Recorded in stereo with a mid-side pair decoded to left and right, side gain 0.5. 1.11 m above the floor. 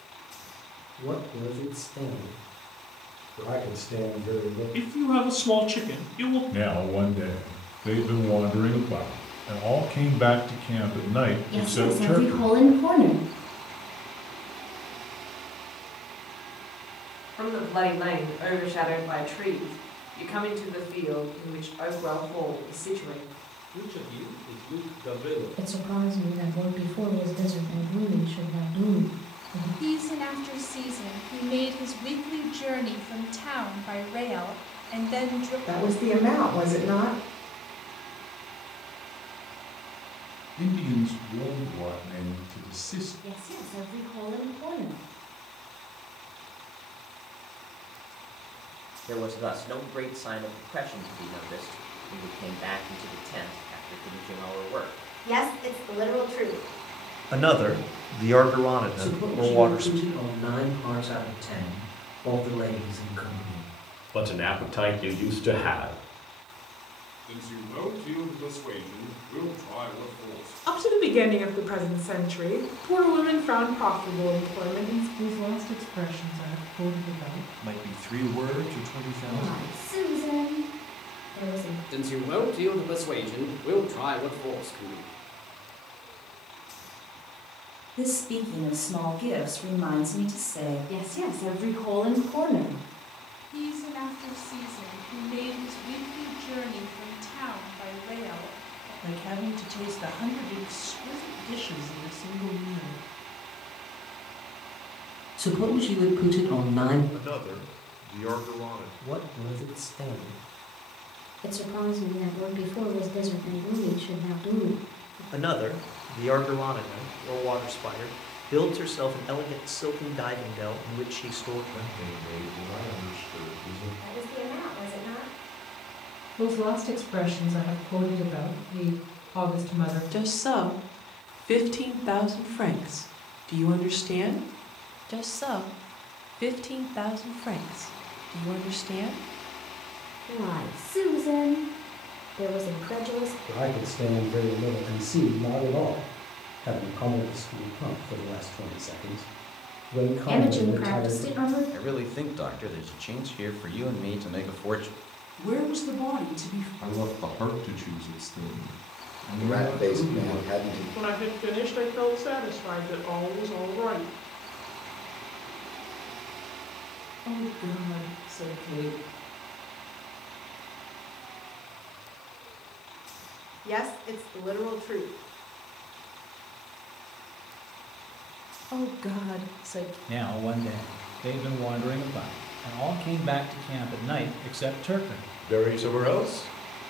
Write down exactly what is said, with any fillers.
What does it stand? I can stand very little. If you have a small chicken, it will... Now, one day, they'd been wandering about, and all came back to camp at night yes, except yes, every hole in the corner. From the bloody lane overshadowed by trees, you come into the field in which Oakwell Hall is situated. Which of you is Luke Gavrilo? It surprised me that what before was desert and gloomy should have bloomed. Season after season, he made his weekly journey from town by rail and then drove. That was the amount, was it not? Indians warned white men to desist. Yes, yes, every hole in the corner. There was thus no great sign of depression to be noticed when we came back into the tent after finishing our work. Yes, it's the literal truth. Another, the Argyroneta, or water spout. On nine parts out of ten, both the ladies in company. What an appetite you used to have. Since you won't yield to persuasion, we'll try what force. Up to the beginning of the present century, poor women found profitable employment. These last expressions I have quoted about might be three words or twenty thousand. Why, Susan! Since you won't yield to persuasion, we'll try what force can be. This speaking of small gifts reminds me to say, yes, yes, every hole and corner. Season after season, he made his weekly journey from town by rail. Like having to taste a hundred exquisite dishes in a single meal. Suppose you had put it on nine... Another, the Argyroneta. What does it stand? It surprised me that what before was desert and gloomy should now bloom. Another, the Argyroneta, or water spider, builds herself an elegant silken diving bell in which she stored her. That was the amount, was it not? Those last expressions I have quoted about the August Mother. Just so. Fifteen thousand francs. Do you understand? Just so. Fifteen thousand francs. Do you understand? Why, Susan! There was incredulous. I could stand very little and see not at all, having come with the school pump for the last twenty seconds. When Imogen practiced it on her. I really think, Doctor, there's a chance here for you and me to make a fortune. Where was the body to be found? I left the heart to choose its thing. And the rat-faced man hadn't. When I had finished, I felt satisfied that all was all right. Oh, God, said Kate. Yes, it's the literal truth. Oh, God, said Kate. Now, one day, they'd been wandering about, and all came back to camp at night except Turpin. Buried somewhere else?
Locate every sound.
1.0 s a man speaking: 60° left, 0.7 m
3.4 s a man speaking: 60° left, 1.4 m
4.7 s a man speaking: 50° left, 1.0 m
6.5 s a man speaking: 25° left, 0.6 m
11.5 s a woman speaking: 60° left, 1.5 m
17.4 s a woman speaking: 65° left, 1.4 m
23.7 s a man speaking: 65° left, 0.8 m
25.6 s a woman speaking: 65° right, 0.7 m
29.8 s a woman speaking: 20° left, 0.6 m
35.7 s a woman speaking: 60° left, 0.9 m
40.6 s a man speaking: 35° left, 0.8 m
43.2 s a woman speaking: 70° right, 0.7 m
49.1 s a man speaking: 50° right, 0.5 m
55.2 s a woman speaking: 60° left, 1.4 m
57.3 s a man speaking: 15° right, 0.5 m
59.0 s a man speaking: 70° left, 1.0 m
64.1 s a man speaking: 60° left, 0.8 m
67.3 s a man speaking: 55° left, 1.3 m
70.7 s a woman speaking: 55° left, 0.7 m
75.2 s a woman speaking: 45° right, 0.6 m
77.6 s a man speaking: 40° right, 0.6 m
79.2 s a woman speaking: 70° left, 1.5 m
81.9 s a man speaking: 60° left, 0.6 m
88.0 s a woman speaking: 60° left, 1.0 m
90.9 s a woman speaking: 65° left, 0.9 m
93.5 s a woman speaking: 60° left, 1.0 m
99.0 s a woman speaking: 40° left, 0.8 m
105.4 s a man speaking: 45° left, 1.0 m
107.1 s a man speaking: 50° left, 0.6 m
109.0 s a man speaking: 35° left, 0.7 m
111.4 s a woman speaking: 70° left, 0.8 m
115.3 s a man speaking: 45° left, 0.6 m
121.7 s a man speaking: 55° left, 1.5 m
124.0 s a woman speaking: 70° left, 1.3 m
126.4 s a woman speaking: 60° left, 1.5 m
130.1 s a woman speaking: 65° left, 0.6 m
135.1 s a woman speaking: 10° left, 0.5 m
140.3 s a woman speaking: 40° left, 0.5 m
143.5 s a man speaking: 45° left, 0.7 m
150.3 s a woman speaking: 55° left, 1.3 m
151.7 s a man speaking: 25° left, 0.6 m
155.4 s a woman speaking: 55° left, 1.2 m
156.8 s a man speaking: 40° left, 0.9 m
159.4 s a man speaking: 60° left, 0.8 m
160.9 s a woman speaking: 55° left, 0.7 m
167.2 s a woman speaking: 60° left, 1.0 m
173.7 s a woman speaking: 60° left, 0.7 m
178.7 s a woman speaking: 5° left, 0.6 m
180.1 s a man speaking: 30° right, 0.5 m
185.4 s a man speaking: 45° left, 0.6 m